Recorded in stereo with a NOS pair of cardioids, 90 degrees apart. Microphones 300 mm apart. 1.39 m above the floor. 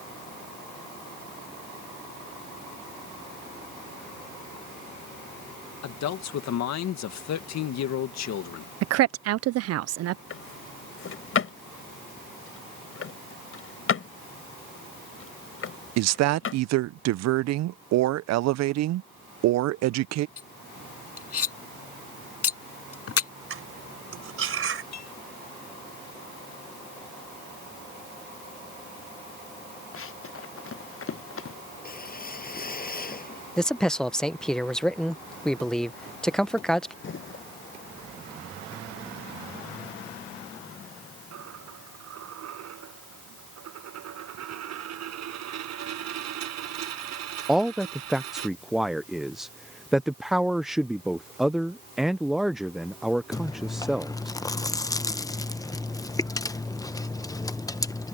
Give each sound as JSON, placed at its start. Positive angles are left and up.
{"t": 5.8, "sound": "a man speaking", "azimuth_deg": 70}
{"t": 8.8, "sound": "a woman speaking", "azimuth_deg": -60}
{"t": 10.3, "sound": "a drawer", "azimuth_deg": 50}
{"t": 16.0, "sound": "a woman speaking", "azimuth_deg": -65}
{"t": 20.4, "sound": "cutlery clinking", "azimuth_deg": 55}
{"t": 23.5, "sound": "cutlery clinking", "azimuth_deg": -50}
{"t": 24.9, "sound": "dishes clattering", "azimuth_deg": 70}
{"t": 29.9, "sound": "running footsteps", "azimuth_deg": 50}
{"t": 31.8, "sound": "a whoosh", "azimuth_deg": 30}
{"t": 33.6, "sound": "a man speaking", "azimuth_deg": 0}
{"t": 37.0, "sound": "a gunshot", "azimuth_deg": 45}
{"t": 41.3, "sound": "a dropped coin", "azimuth_deg": -70}
{"t": 47.5, "sound": "a man speaking", "azimuth_deg": 0}
{"t": 53.3, "sound": "chewing", "azimuth_deg": 15}